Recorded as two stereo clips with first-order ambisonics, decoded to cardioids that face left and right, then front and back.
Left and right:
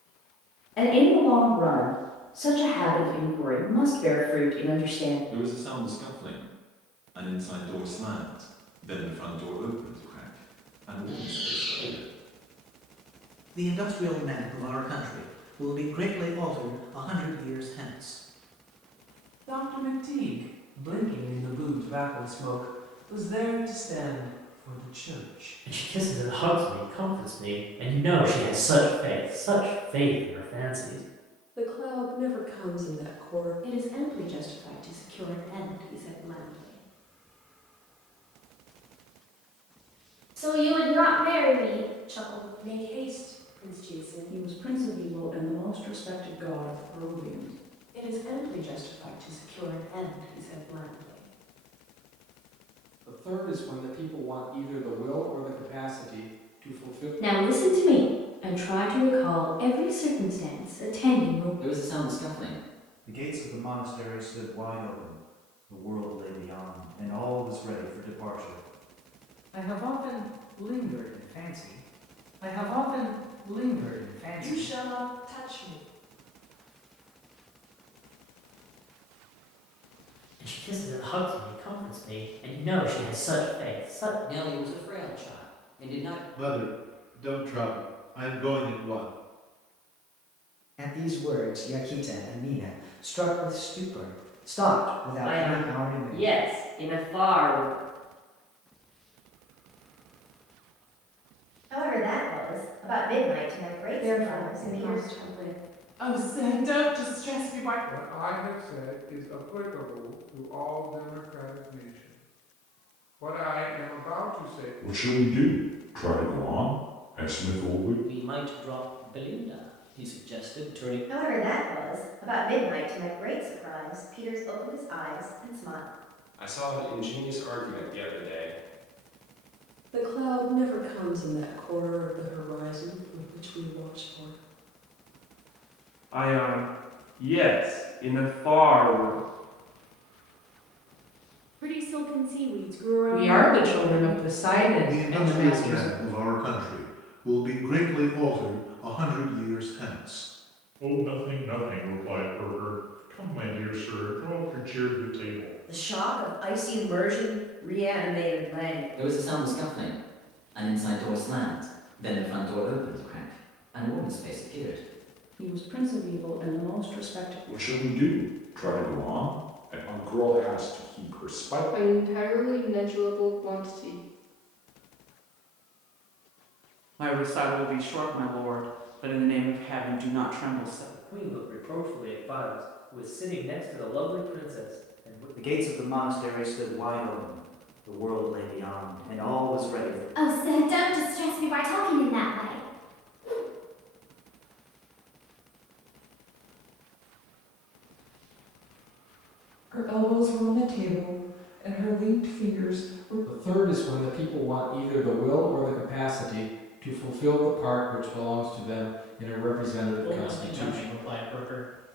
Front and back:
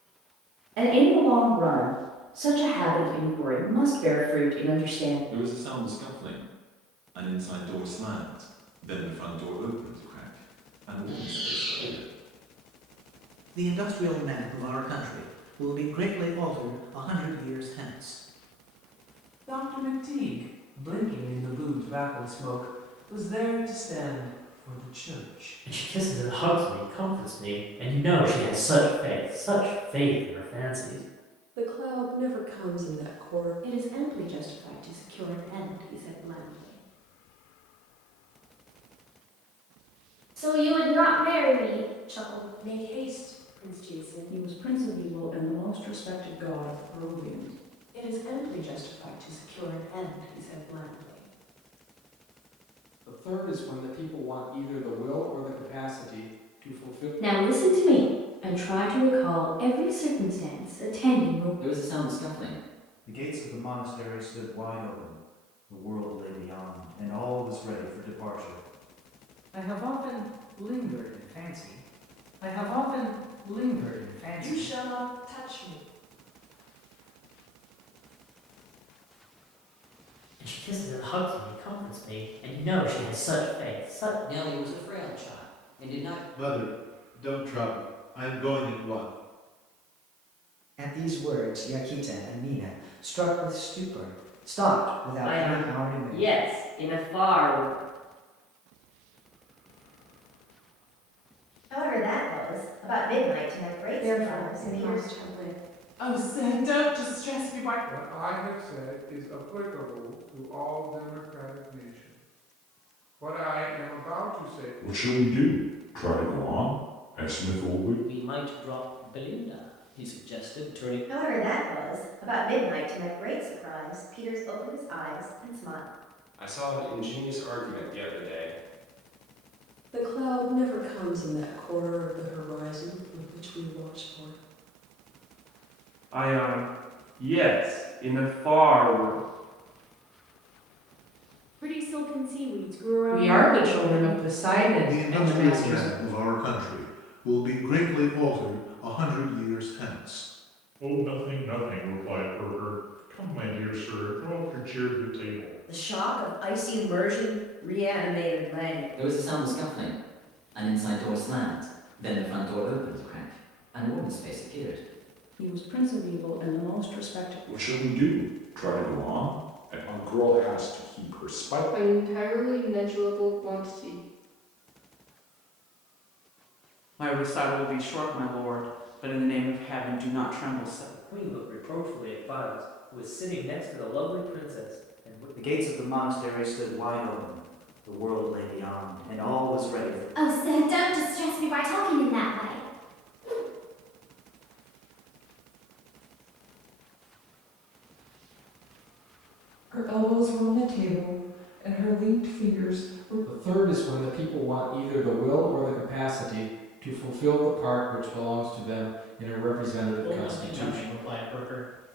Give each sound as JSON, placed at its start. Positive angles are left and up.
{"t": 0.8, "sound": "a woman speaking", "azimuth_deg": 155, "distance_m": 0.8}
{"t": 5.3, "sound": "a man speaking", "azimuth_deg": -155, "distance_m": 0.6}
{"t": 11.1, "sound": "a squeak", "azimuth_deg": 170, "distance_m": 1.3}
{"t": 13.6, "sound": "a man speaking", "azimuth_deg": -160, "distance_m": 0.6}
{"t": 19.5, "sound": "a woman speaking", "azimuth_deg": -90, "distance_m": 0.9}
{"t": 25.7, "sound": "a man speaking", "azimuth_deg": -100, "distance_m": 0.9}
{"t": 31.6, "sound": "a woman speaking", "azimuth_deg": -175, "distance_m": 0.6}
{"t": 33.6, "sound": "a woman speaking", "azimuth_deg": 175, "distance_m": 0.7}
{"t": 40.4, "sound": "a woman speaking", "azimuth_deg": -135, "distance_m": 1.2}
{"t": 42.6, "sound": "a woman speaking", "azimuth_deg": 30, "distance_m": 1.3}
{"t": 44.3, "sound": "a woman speaking", "azimuth_deg": 15, "distance_m": 0.6}
{"t": 47.9, "sound": "a woman speaking", "azimuth_deg": 20, "distance_m": 1.3}
{"t": 53.1, "sound": "a man speaking", "azimuth_deg": -25, "distance_m": 0.8}
{"t": 57.2, "sound": "a woman speaking", "azimuth_deg": 65, "distance_m": 0.8}
{"t": 61.6, "sound": "a man speaking", "azimuth_deg": -5, "distance_m": 0.9}
{"t": 63.1, "sound": "a man speaking", "azimuth_deg": -40, "distance_m": 1.4}
{"t": 69.5, "sound": "a man speaking", "azimuth_deg": 90, "distance_m": 0.7}
{"t": 72.4, "sound": "a man speaking", "azimuth_deg": -40, "distance_m": 1.4}
{"t": 74.4, "sound": "a woman speaking", "azimuth_deg": 30, "distance_m": 1.1}
{"t": 80.4, "sound": "a man speaking", "azimuth_deg": 30, "distance_m": 0.8}
{"t": 84.2, "sound": "a man speaking", "azimuth_deg": 35, "distance_m": 0.8}
{"t": 86.3, "sound": "a man speaking", "azimuth_deg": -45, "distance_m": 1.4}
{"t": 90.8, "sound": "a man speaking", "azimuth_deg": 165, "distance_m": 0.5}
{"t": 95.2, "sound": "a man speaking", "azimuth_deg": 0, "distance_m": 0.9}
{"t": 101.7, "sound": "a woman speaking", "azimuth_deg": -35, "distance_m": 1.5}
{"t": 104.0, "sound": "a woman speaking", "azimuth_deg": -155, "distance_m": 1.2}
{"t": 106.0, "sound": "a woman speaking", "azimuth_deg": 10, "distance_m": 0.8}
{"t": 107.9, "sound": "a man speaking", "azimuth_deg": 105, "distance_m": 0.7}
{"t": 114.8, "sound": "a man speaking", "azimuth_deg": 30, "distance_m": 1.4}
{"t": 118.0, "sound": "a man speaking", "azimuth_deg": -30, "distance_m": 0.5}
{"t": 121.1, "sound": "a woman speaking", "azimuth_deg": -135, "distance_m": 0.8}
{"t": 126.4, "sound": "a man speaking", "azimuth_deg": 65, "distance_m": 0.8}
{"t": 129.9, "sound": "a woman speaking", "azimuth_deg": -100, "distance_m": 0.7}
{"t": 136.1, "sound": "a man speaking", "azimuth_deg": 120, "distance_m": 0.5}
{"t": 141.6, "sound": "a woman speaking", "azimuth_deg": -95, "distance_m": 0.6}
{"t": 143.1, "sound": "a woman speaking", "azimuth_deg": 105, "distance_m": 0.6}
{"t": 144.9, "sound": "a man speaking", "azimuth_deg": 0, "distance_m": 0.7}
{"t": 150.8, "sound": "a man speaking", "azimuth_deg": -130, "distance_m": 0.9}
{"t": 155.7, "sound": "a woman speaking", "azimuth_deg": 15, "distance_m": 0.7}
{"t": 159.0, "sound": "a man speaking", "azimuth_deg": -135, "distance_m": 1.2}
{"t": 165.4, "sound": "a woman speaking", "azimuth_deg": 0, "distance_m": 0.6}
{"t": 167.5, "sound": "a man speaking", "azimuth_deg": 180, "distance_m": 0.8}
{"t": 169.9, "sound": "a man speaking", "azimuth_deg": 15, "distance_m": 0.6}
{"t": 171.7, "sound": "a woman speaking", "azimuth_deg": 80, "distance_m": 0.6}
{"t": 177.0, "sound": "a woman speaking", "azimuth_deg": -65, "distance_m": 0.5}
{"t": 180.9, "sound": "a man speaking", "azimuth_deg": 20, "distance_m": 0.6}
{"t": 185.4, "sound": "a man speaking", "azimuth_deg": 45, "distance_m": 0.7}
{"t": 190.2, "sound": "a woman speaking", "azimuth_deg": 70, "distance_m": 0.9}
{"t": 193.2, "sound": "a whoosh", "azimuth_deg": 35, "distance_m": 1.2}
{"t": 199.7, "sound": "a woman speaking", "azimuth_deg": 60, "distance_m": 0.8}
{"t": 203.3, "sound": "a man speaking", "azimuth_deg": 145, "distance_m": 1.3}
{"t": 210.0, "sound": "a man speaking", "azimuth_deg": 30, "distance_m": 1.2}